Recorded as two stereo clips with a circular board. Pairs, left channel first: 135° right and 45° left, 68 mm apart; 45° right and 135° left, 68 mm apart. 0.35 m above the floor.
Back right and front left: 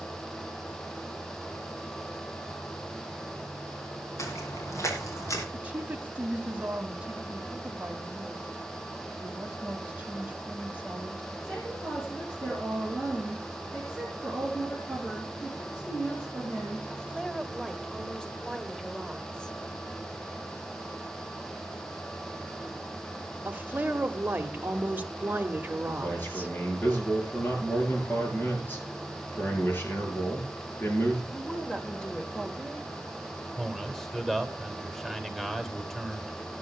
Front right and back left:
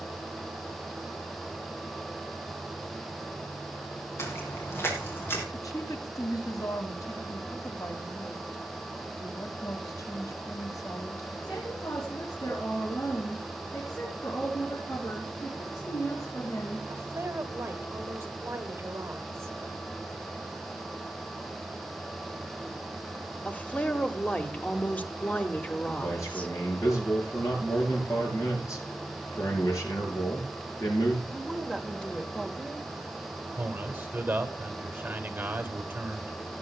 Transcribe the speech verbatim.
Second positives, they're all alone, except for old Mother Hubbard, who cooks some meals for him. Flare of light on those quieter eyes. A flare of light almost blinded her eyes. The lights remained visible for not more than five minutes, during which interval they moved. You will let me do it, won't you? Mona stood up and her shining eyes were turned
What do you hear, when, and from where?
4.2 s footsteps: 95° right, 4.5 m
5.5 s a woman speaking: 20° right, 1.8 m
11.4 s a woman speaking: 65° right, 5.5 m
16.9 s a woman speaking: 145° left, 1.5 m
23.4 s a woman speaking: 5° left, 1.2 m
25.9 s a man speaking: 75° right, 6 m
31.3 s a woman speaking: 95° right, 1.5 m
33.6 s a man speaking: 140° left, 1.6 m